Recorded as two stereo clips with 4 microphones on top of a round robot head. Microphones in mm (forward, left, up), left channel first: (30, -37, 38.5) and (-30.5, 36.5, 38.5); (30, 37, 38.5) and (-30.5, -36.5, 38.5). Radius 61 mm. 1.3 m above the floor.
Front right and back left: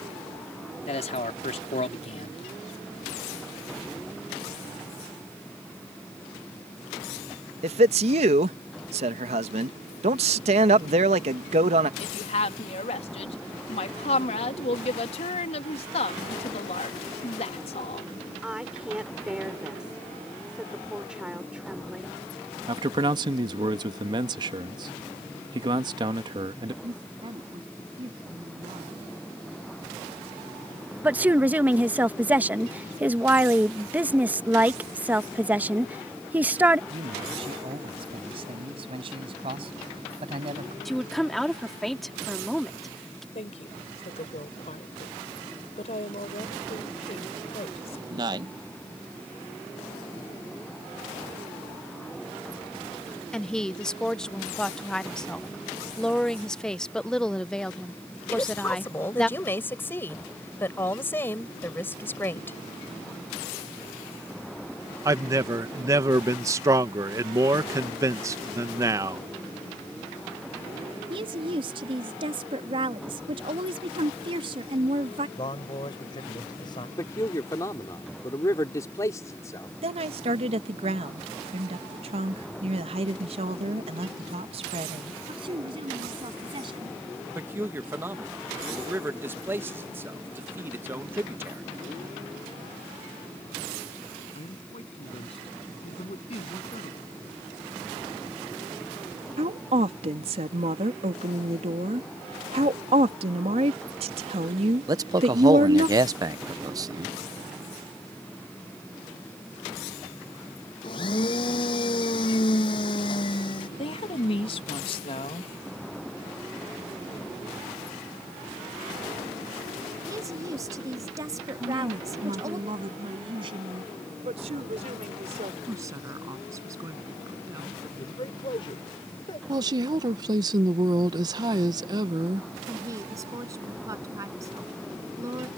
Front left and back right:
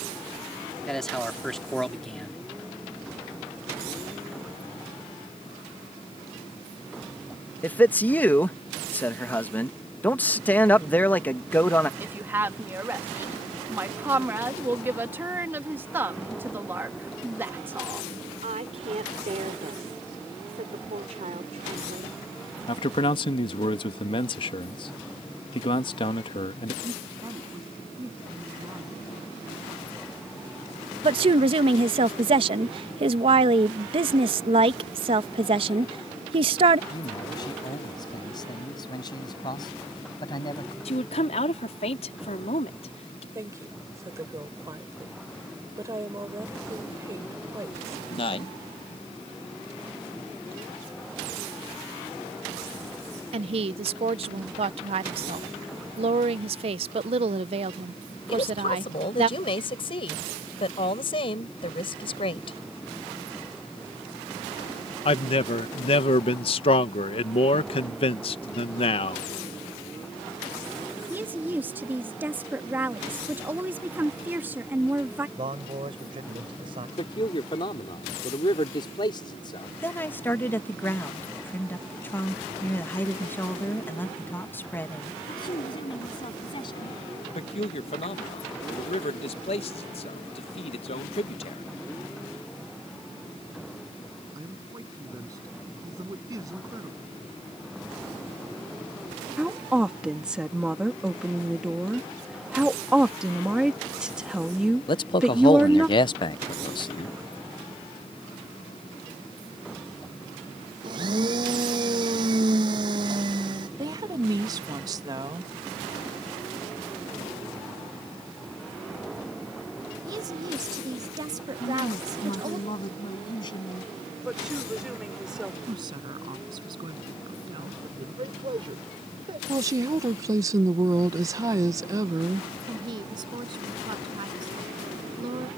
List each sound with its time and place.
0.9 s a man speaking: 35° right
7.6 s a man speaking: 125° left
12.0 s a woman speaking: 60° right
18.4 s a woman speaking: 150° right
22.7 s a man speaking: 85° left
26.8 s a woman speaking: 170° left
31.0 s a woman speaking: 160° right
36.9 s a man speaking: 95° left
40.9 s a woman speaking: 35° left
43.4 s a woman speaking: 70° right
48.1 s a man speaking: 80° left
53.3 s a woman speaking: 135° right
58.3 s a woman speaking: 20° left
65.0 s a man speaking: 70° left
71.1 s a woman speaking: 160° left
75.4 s a man speaking: 95° right
77.0 s a man speaking: 10° left
79.8 s a woman speaking: 120° left
85.3 s a woman speaking: 90° left
87.3 s a man speaking: 60° left
94.3 s a man speaking: 75° right
99.4 s a woman speaking: 150° left
104.9 s a man speaking: 80° left
110.8 s a blender: 90° right
113.8 s a woman speaking: 80° right
120.1 s a woman speaking: 175° right
121.6 s a woman speaking: 95° left
124.2 s a woman speaking: 150° left
125.7 s a woman speaking: 175° right
128.0 s a man speaking: 90° right
129.5 s a woman speaking: 175° left
132.7 s a woman speaking: 175° right